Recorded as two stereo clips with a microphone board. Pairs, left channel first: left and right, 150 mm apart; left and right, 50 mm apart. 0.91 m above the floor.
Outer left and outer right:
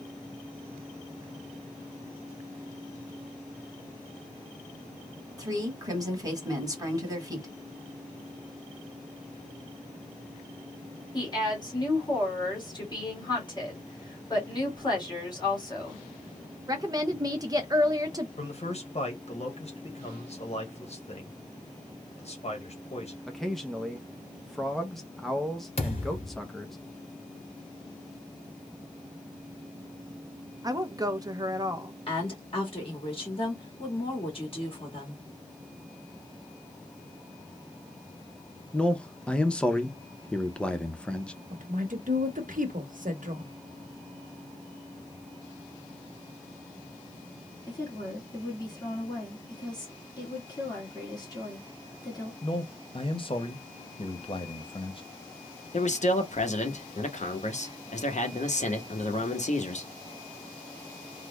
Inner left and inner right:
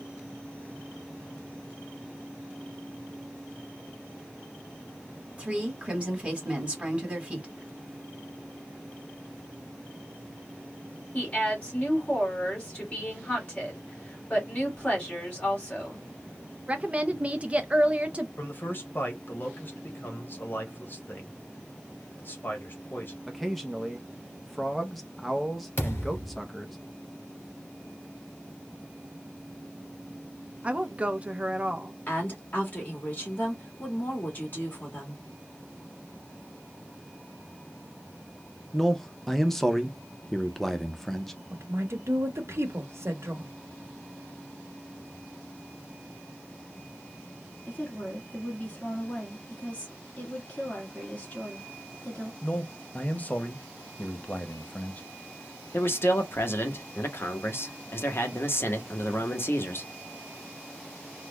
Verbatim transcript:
Three crimson-faced men sprang to their feet. He adds new horrors to being haunted, but new pleasures also. Recommended me to get earlier to... From the first bite, the locust becomes a lifeless thing. The spider's poison. Occasionally, frogs, owls, and goat-suckers. I won't go to her at all. And after enriching them, what more would you do for them? No, I am sorry, he replied in French. What am I to do with the people, said Dron. If it were, it would be thrown away, because it would kill our greatest joy. They don't... No, I am sorry, he replied in French. There was still a president and a Congress, as there had been a Senate under the Roman Caesars.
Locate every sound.
5.4 s a woman speaking: 25° right (ahead or behind), 1.3 m
11.1 s a woman speaking: 30° left (ahead or behind), 2 m
16.7 s a woman speaking: 25° right (ahead or behind), 0.5 m
18.4 s a man speaking: 45° left (ahead or behind), 1.0 m
23.3 s a man speaking: centre (ahead or behind), 0.6 m
25.8 s a thud: 45° left (ahead or behind), 2 m
30.6 s a woman speaking: 25° right (ahead or behind), 0.6 m
32.1 s a woman speaking: 40° left (ahead or behind), 1.9 m
38.7 s a man speaking: 5° left (ahead or behind), 0.6 m
41.5 s a woman speaking: 65° right (ahead or behind), 1.1 m
47.7 s a woman speaking: 30° left (ahead or behind), 1.6 m
52.4 s a man speaking: 35° left (ahead or behind), 0.7 m
55.7 s a man speaking: 50° left (ahead or behind), 0.8 m